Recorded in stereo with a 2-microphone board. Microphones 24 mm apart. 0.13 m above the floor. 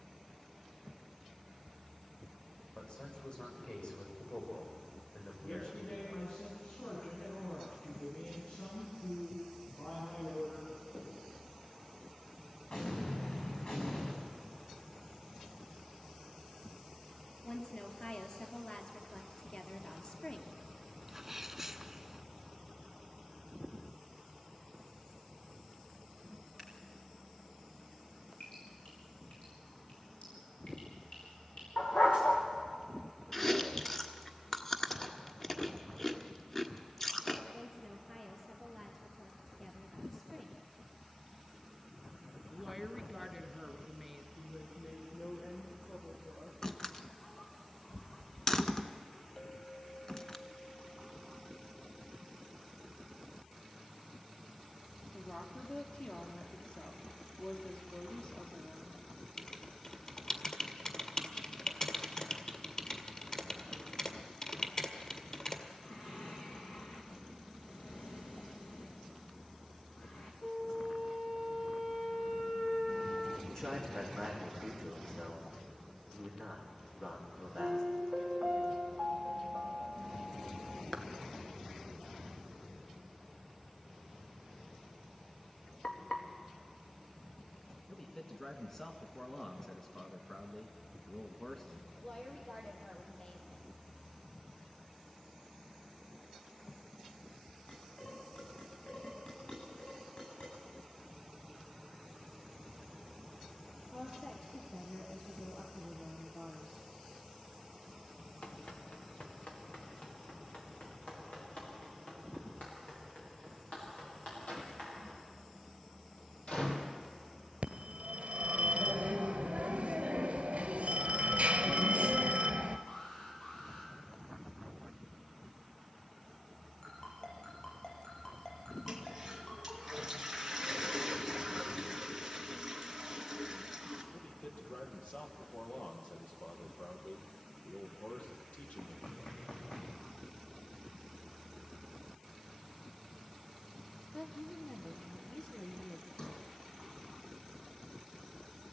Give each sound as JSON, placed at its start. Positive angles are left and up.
{"t": 2.8, "sound": "a man speaking", "side_deg": 50, "distance_m": 7.0}
{"t": 5.4, "sound": "a man speaking", "side_deg": 45, "distance_m": 9.5}
{"t": 10.9, "sound": "a finger snap", "side_deg": 75, "distance_m": 8.5}
{"t": 12.7, "sound": "an explosion", "side_deg": 45, "distance_m": 6.5}
{"t": 17.4, "sound": "a woman speaking", "side_deg": 40, "distance_m": 2.5}
{"t": 21.1, "sound": "a sneeze", "side_deg": -15, "distance_m": 1.1}
{"t": 26.6, "sound": "scissors", "side_deg": 20, "distance_m": 6.0}
{"t": 28.4, "sound": "dripping", "side_deg": 65, "distance_m": 5.0}
{"t": 31.8, "sound": "a dog barking", "side_deg": 85, "distance_m": 4.0}
{"t": 33.3, "sound": "chewing", "side_deg": 20, "distance_m": 1.6}
{"t": 37.5, "sound": "a woman speaking", "side_deg": 10, "distance_m": 2.5}
{"t": 42.5, "sound": "a woman speaking", "side_deg": -5, "distance_m": 1.6}
{"t": 44.4, "sound": "a woman speaking", "side_deg": 75, "distance_m": 6.0}
{"t": 46.6, "sound": "a door slam", "side_deg": 25, "distance_m": 1.0}
{"t": 49.4, "sound": "a clink", "side_deg": 20, "distance_m": 2.0}
{"t": 55.1, "sound": "a woman speaking", "side_deg": 50, "distance_m": 3.0}
{"t": 59.4, "sound": "writing", "side_deg": 30, "distance_m": 1.9}
{"t": 65.7, "sound": "breathing", "side_deg": 75, "distance_m": 3.5}
{"t": 70.4, "sound": "a flute", "side_deg": 10, "distance_m": 1.4}
{"t": 73.5, "sound": "a man speaking", "side_deg": 30, "distance_m": 8.5}
{"t": 77.6, "sound": "a piano", "side_deg": -20, "distance_m": 3.0}
{"t": 80.9, "sound": "a clap", "side_deg": 20, "distance_m": 1.9}
{"t": 85.8, "sound": "frying", "side_deg": 70, "distance_m": 4.0}
{"t": 87.9, "sound": "a man speaking", "side_deg": 20, "distance_m": 1.7}
{"t": 92.0, "sound": "a woman speaking", "side_deg": 35, "distance_m": 4.0}
{"t": 97.7, "sound": "dishes clattering", "side_deg": 45, "distance_m": 9.0}
{"t": 103.8, "sound": "a woman speaking", "side_deg": 45, "distance_m": 3.0}
{"t": 108.4, "sound": "running footsteps", "side_deg": 65, "distance_m": 2.5}
{"t": 114.5, "sound": "a door slam", "side_deg": 55, "distance_m": 3.5}
{"t": 117.6, "sound": "a phone ringing", "side_deg": -60, "distance_m": 1.4}
{"t": 122.9, "sound": "an alarm", "side_deg": 70, "distance_m": 6.5}
{"t": 126.8, "sound": "a ringtone", "side_deg": 35, "distance_m": 6.0}
{"t": 128.9, "sound": "a toilet flushing", "side_deg": -10, "distance_m": 2.5}
{"t": 134.1, "sound": "a man speaking", "side_deg": 70, "distance_m": 3.5}
{"t": 138.8, "sound": "knocking", "side_deg": 65, "distance_m": 5.5}
{"t": 144.1, "sound": "a woman speaking", "side_deg": 40, "distance_m": 2.5}
{"t": 146.2, "sound": "a sliding door", "side_deg": 35, "distance_m": 5.0}